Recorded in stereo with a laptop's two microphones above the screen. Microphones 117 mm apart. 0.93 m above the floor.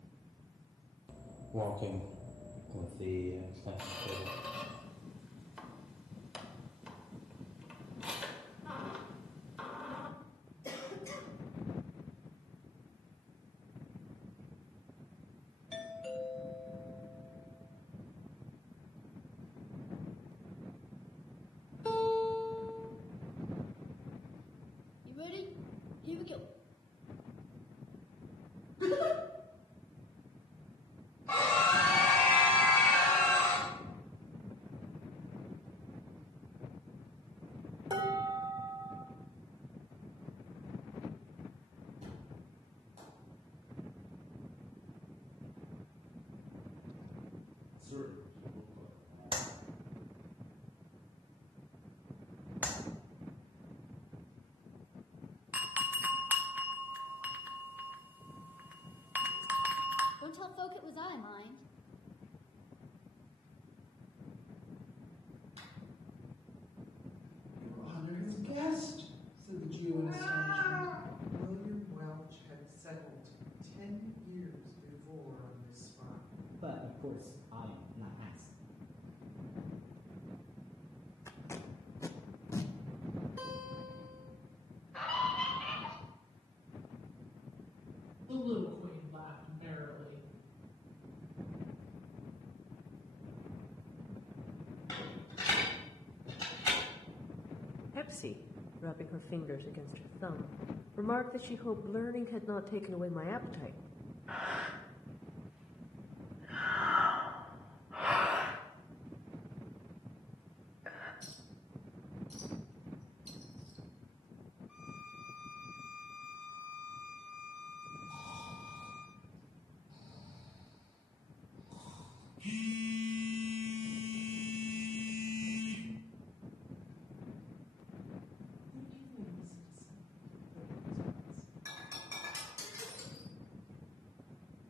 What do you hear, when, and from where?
1.1 s footsteps: 20° right (ahead or behind), 1.3 m; by 4.8 s 55° right (ahead or behind), 2.5 m
3.8 s a squeak: 5° right (ahead or behind), 1.5 m
10.7 s a cough: 25° left (ahead or behind), 1.2 m
15.7 s a doorbell: centre (ahead or behind), 1.4 m
21.9 s a guitar: 10° left (ahead or behind), 2.5 m
25.1 s a child speaking: 45° left (ahead or behind), 0.7 m
28.8 s a giggle: 35° left (ahead or behind), 1.9 m
31.3 s a scream: 20° left (ahead or behind), 1.9 m
37.9 s dishes clattering: 40° right (ahead or behind), 2.0 m
42.0 s an explosion: 80° right, 4.5 m
47.8 s a man speaking: 60° right (ahead or behind), 1.6 m
49.3 s a clap: 50° right (ahead or behind), 1.4 m
52.6 s a clap: 15° right (ahead or behind), 0.9 m
55.5 s a doorbell: 15° right (ahead or behind), 0.6 m
60.2 s a woman speaking: 45° left (ahead or behind), 0.5 m
65.6 s a finger snap: 80° right, 4 m
67.6 s a woman speaking: 70° right (ahead or behind), 4.5 m
69.9 s a cat meowing: 10° left (ahead or behind), 2.5 m
71.3 s a woman speaking: 25° right (ahead or behind), 3 m
76.6 s a man speaking: 55° right (ahead or behind), 0.8 m
81.3 s tape being pulled: 25° left (ahead or behind), 0.6 m
83.4 s a guitar: 20° right (ahead or behind), 2 m
84.9 s a scream: 5° left (ahead or behind), 2 m
88.3 s a woman speaking: 85° right, 4.5 m
94.9 s a dropped coin: 35° left (ahead or behind), 2.5 m
98.0 s a woman speaking: 20° left (ahead or behind), 0.5 m
104.3 s breathing: 10° right (ahead or behind), 0.8 m
111.2 s a clink: 75° right (ahead or behind), 1.6 m
114.7 s a violin: 5° right (ahead or behind), 1.0 m
118.0 s snoring: 45° right (ahead or behind), 3 m
122.4 s a phone buzzing: 75° right (ahead or behind), 2 m
128.7 s a woman speaking: 45° right (ahead or behind), 2.5 m
131.7 s breaking glass: 25° right (ahead or behind), 2.5 m